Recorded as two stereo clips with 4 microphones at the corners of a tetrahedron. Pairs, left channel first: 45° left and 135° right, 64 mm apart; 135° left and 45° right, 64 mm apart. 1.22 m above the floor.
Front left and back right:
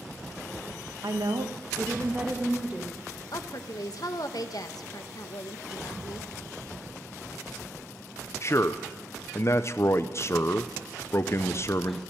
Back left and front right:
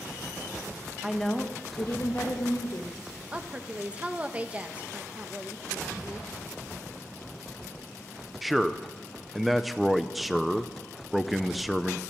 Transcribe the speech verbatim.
I know. It isn't better than you do. Oh, Hercules, how will I fade that? I can't really you. Sure. And that's right, sir, broke in the servant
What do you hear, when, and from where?
1.0 s a woman speaking: 125° right, 1.0 m; by 3.0 s 150° left, 2 m
3.3 s a woman speaking: 25° left, 0.9 m
8.4 s a man speaking: 45° left, 0.6 m